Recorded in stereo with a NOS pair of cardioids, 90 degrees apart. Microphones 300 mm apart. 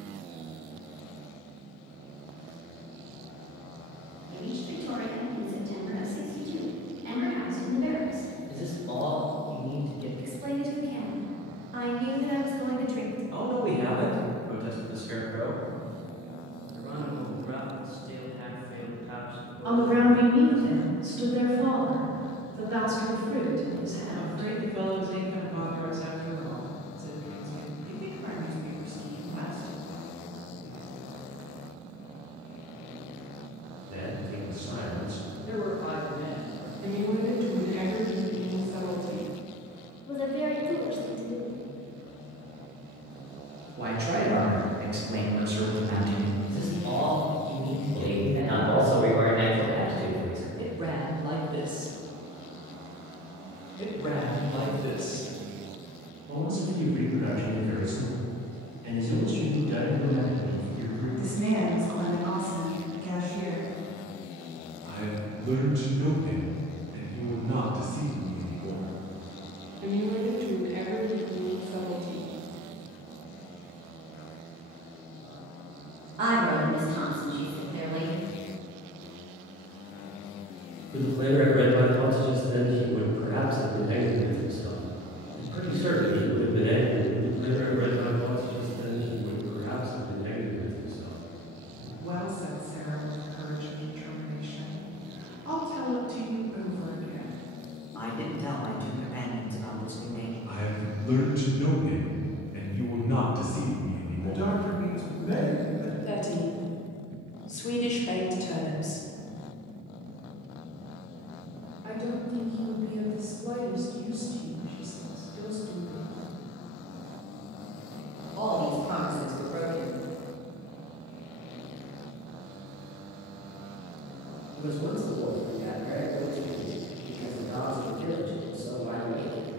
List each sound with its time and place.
4.3 s a woman speaking: 60° right, 1.4 m
8.5 s a man speaking: 30° left, 0.9 m
10.2 s a woman speaking: 30° right, 0.7 m
13.3 s a man speaking: 50° right, 1.5 m
16.8 s a man speaking: 45° right, 0.8 m
19.6 s a woman speaking: 60° right, 1.5 m
24.1 s a woman speaking: 20° right, 0.6 m
27.8 s a woman speaking: 30° right, 0.8 m
33.9 s a man speaking: 65° right, 0.8 m
35.5 s a man speaking: 35° left, 0.9 m
36.8 s a woman speaking: 60° right, 1.1 m
40.1 s a woman speaking: 20° left, 0.6 m
43.8 s a man speaking: 35° right, 0.7 m
46.5 s a man speaking: 30° right, 1.1 m
47.9 s a man speaking: 70° right, 1.1 m
50.6 s a man speaking: 15° right, 0.5 m
53.8 s a man speaking: 15° left, 0.8 m
56.3 s a man speaking: 65° right, 1.1 m
61.2 s a woman speaking: 60° right, 1.7 m
64.8 s a man speaking: 40° right, 0.6 m
69.8 s a woman speaking: 35° right, 0.6 m
76.2 s a woman speaking: 40° right, 0.7 m
80.9 s a man speaking: 15° right, 1.1 m
87.1 s a man speaking: 60° right, 1.5 m
92.0 s a woman speaking: 50° right, 1.5 m
98.0 s a man speaking: 5° left, 0.7 m
100.5 s a man speaking: 30° left, 0.6 m
104.2 s a woman speaking: 15° left, 1.2 m
106.0 s a woman speaking: 25° left, 0.5 m
111.8 s a woman speaking: 20° right, 1.1 m
118.4 s a woman speaking: 25° right, 1.0 m
124.6 s a man speaking: 25° right, 1.2 m